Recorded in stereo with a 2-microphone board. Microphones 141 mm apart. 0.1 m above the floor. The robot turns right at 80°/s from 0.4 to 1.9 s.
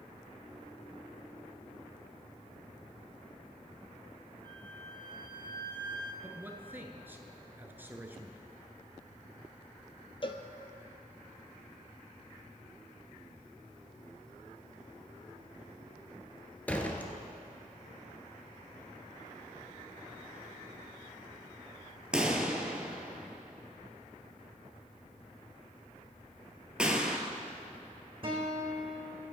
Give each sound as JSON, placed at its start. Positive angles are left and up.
{"t": 4.4, "sound": "a flute", "side_deg": -35, "distance_m": 1.1}
{"t": 6.2, "sound": "a man speaking", "side_deg": -15, "distance_m": 1.3}
{"t": 10.2, "sound": "a cowbell", "side_deg": 35, "distance_m": 0.8}
{"t": 16.7, "sound": "a door slam", "side_deg": 10, "distance_m": 1.2}
{"t": 22.1, "sound": "a pop", "side_deg": -5, "distance_m": 1.3}
{"t": 28.2, "sound": "a guitar", "side_deg": -40, "distance_m": 4.0}